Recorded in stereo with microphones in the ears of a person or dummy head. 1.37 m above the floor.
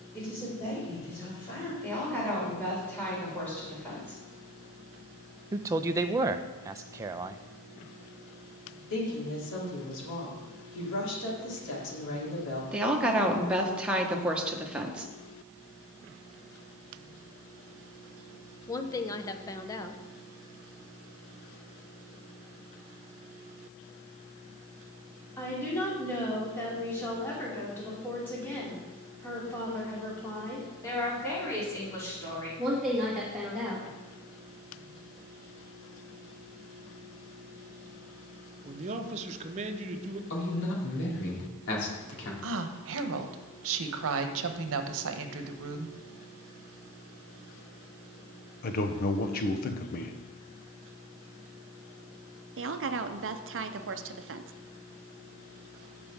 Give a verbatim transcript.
It is a lady that I found. They all got out and Beth tied her horse to the fence. Who told you they were? Asked Caroline. Thinking that something was wrong, he rushed up the steps and rang the bell. They all got out and Beth tied the horse to the fence. One thing I have found out. I do not know that we shall ever go to the forts again, her father had replied. There are various English stories. One thing I have found out. When the officers command you to do it... Are you not married? Asked the Count. Ah, Harold, she cried, jumping up as I entered the room. I don't know what you will think of me. They all got out and Beth tied the horse to the fence.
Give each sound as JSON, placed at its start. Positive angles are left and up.
{"t": 0.1, "sound": "a man speaking", "side_deg": 30, "distance_m": 4.0}
{"t": 1.8, "sound": "a woman speaking", "side_deg": 10, "distance_m": 5.0}
{"t": 5.5, "sound": "a man speaking", "side_deg": -20, "distance_m": 0.6}
{"t": 8.9, "sound": "a woman speaking", "side_deg": 70, "distance_m": 3.0}
{"t": 12.7, "sound": "a woman speaking", "side_deg": -10, "distance_m": 1.3}
{"t": 18.7, "sound": "a woman speaking", "side_deg": 15, "distance_m": 0.8}
{"t": 25.4, "sound": "a woman speaking", "side_deg": 15, "distance_m": 3.0}
{"t": 30.8, "sound": "a woman speaking", "side_deg": 15, "distance_m": 3.5}
{"t": 32.6, "sound": "a woman speaking", "side_deg": -5, "distance_m": 1.7}
{"t": 38.6, "sound": "a man speaking", "side_deg": -40, "distance_m": 0.9}
{"t": 40.3, "sound": "a man speaking", "side_deg": 70, "distance_m": 3.0}
{"t": 42.4, "sound": "a woman speaking", "side_deg": -75, "distance_m": 1.0}
{"t": 48.6, "sound": "a man speaking", "side_deg": 45, "distance_m": 0.9}
{"t": 52.6, "sound": "a woman speaking", "side_deg": -60, "distance_m": 0.7}